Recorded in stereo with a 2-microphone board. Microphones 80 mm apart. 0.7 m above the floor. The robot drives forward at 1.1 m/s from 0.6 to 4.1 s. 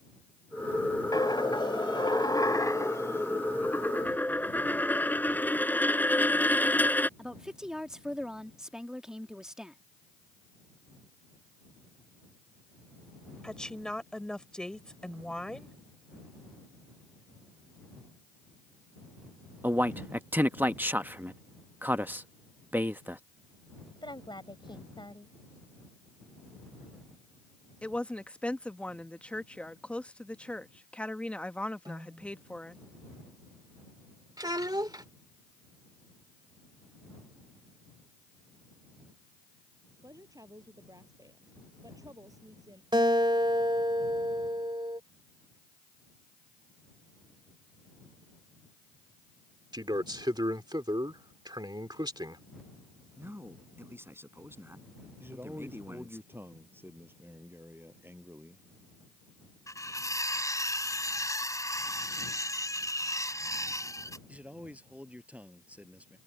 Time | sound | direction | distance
1.1 | a dropped coin | 55° left (ahead or behind) | ?
7.2 | a woman speaking | 5° right (ahead or behind) | ?
13.4 | a woman speaking | 10° left (ahead or behind) | ?
19.6 | a man speaking | 25° right (ahead or behind) | ?
24.0 | a woman speaking | 80° left | ?
27.8 | a woman speaking | 15° left (ahead or behind) | ?
31.9 | a piano | 65° right (ahead or behind) | ?
34.4 | a child speaking | 55° right (ahead or behind) | ?
40.0 | a woman speaking | 45° right (ahead or behind) | ?
42.9 | a guitar | 75° right (ahead or behind) | ?
49.7 | a man speaking | 60° right (ahead or behind) | ?
53.2 | a man speaking | 30° right (ahead or behind) | ?
55.2 | a man speaking | 25° right (ahead or behind) | ?
59.7 | cutlery clinking | 45° left (ahead or behind) | ?
64.3 | a man speaking | 15° right (ahead or behind) | ?